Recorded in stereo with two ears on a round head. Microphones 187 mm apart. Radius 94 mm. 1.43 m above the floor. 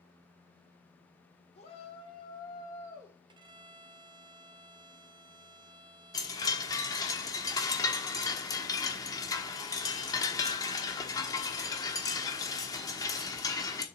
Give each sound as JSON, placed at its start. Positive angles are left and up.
{"t": 1.6, "sound": "a shout", "side_deg": 30, "distance_m": 3.5}
{"t": 3.3, "sound": "a violin", "side_deg": -20, "distance_m": 1.2}
{"t": 6.1, "sound": "a chime", "side_deg": 15, "distance_m": 1.2}